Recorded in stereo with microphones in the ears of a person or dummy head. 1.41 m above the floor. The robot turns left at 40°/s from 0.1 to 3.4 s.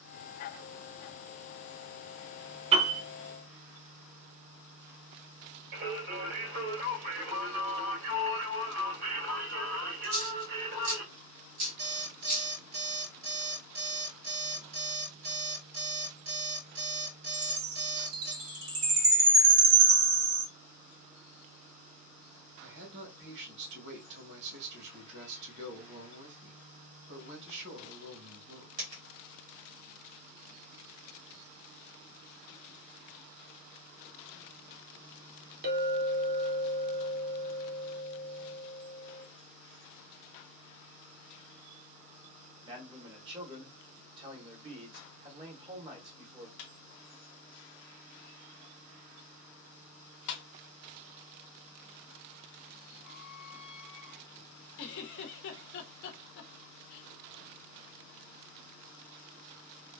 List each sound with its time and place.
2.7 s a piano: 40° right (ahead or behind), 0.9 m; by 3.0 s 50° right (ahead or behind), 0.9 m
5.7 s singing: 65° right (ahead or behind), 1.9 m
10.0 s a dropped coin: 45° right (ahead or behind), 2.5 m
11.8 s an alarm clock: 55° right (ahead or behind), 2.0 m
17.3 s a chime: 80° right, 2 m
22.6 s a man speaking: 75° right (ahead or behind), 1.6 m
28.8 s a dropped coin: 50° right (ahead or behind), 1.1 m
35.6 s a clink: 55° right (ahead or behind), 0.7 m
42.6 s a man speaking: 35° right (ahead or behind), 1.6 m
46.6 s a squeak: 55° left (ahead or behind), 0.7 m
53.0 s a squeak: 70° right (ahead or behind), 2 m
54.8 s a giggle: 55° left (ahead or behind), 0.8 m